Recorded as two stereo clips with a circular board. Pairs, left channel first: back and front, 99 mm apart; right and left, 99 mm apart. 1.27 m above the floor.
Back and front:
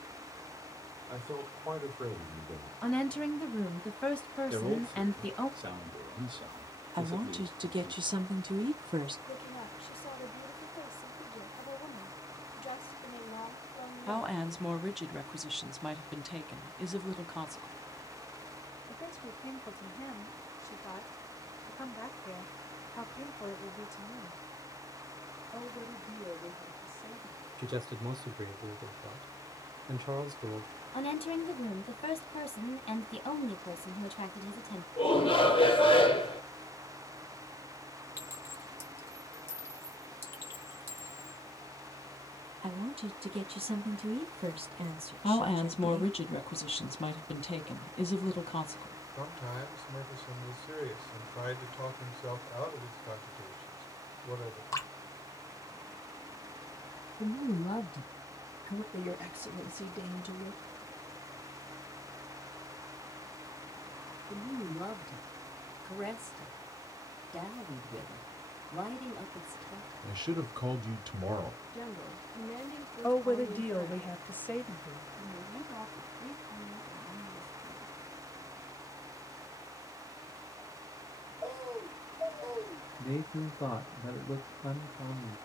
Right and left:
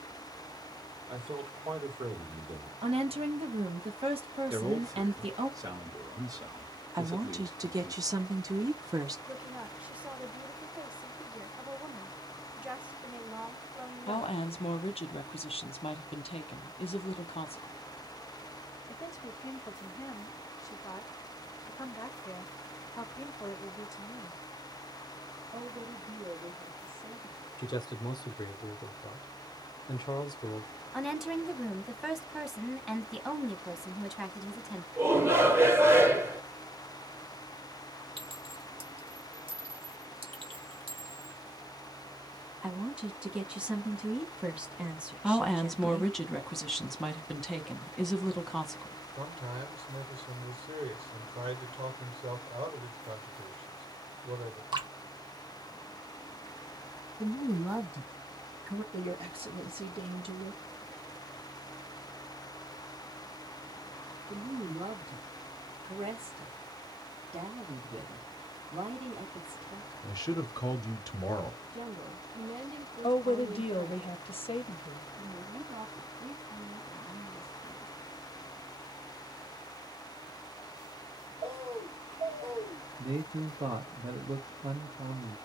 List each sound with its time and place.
1.1 s a man speaking: 60° left, 1.3 m
2.8 s a woman speaking: 100° left, 1.1 m
4.5 s a man speaking: 35° left, 1.1 m
6.9 s a woman speaking: 35° left, 0.8 m
9.3 s a woman speaking: 165° left, 0.7 m
14.1 s a woman speaking: 85° right, 0.7 m
18.9 s a woman speaking: 130° right, 0.6 m
25.5 s a woman speaking: 75° left, 1.3 m
27.6 s a man speaking: 45° right, 0.6 m
30.9 s a woman speaking: 175° left, 0.9 m
35.0 s a shout: 155° left, 1.1 m
38.2 s a clink: 115° left, 1.3 m
42.6 s a woman speaking: 10° left, 1.0 m
45.2 s a woman speaking: 175° right, 0.9 m
49.2 s a man speaking: 95° left, 1.6 m
54.7 s dripping: 125° left, 0.7 m
57.2 s a woman speaking: 165° left, 1.3 m
58.9 s a woman speaking: 70° left, 1.3 m
64.3 s a woman speaking: 95° left, 1.8 m
70.0 s a man speaking: 40° right, 0.7 m
71.7 s a woman speaking: 110° left, 0.7 m
73.0 s a woman speaking: 110° right, 0.5 m
75.2 s a woman speaking: 95° left, 1.9 m
81.4 s a bird: 90° left, 1.3 m
83.0 s a man speaking: 120° left, 0.8 m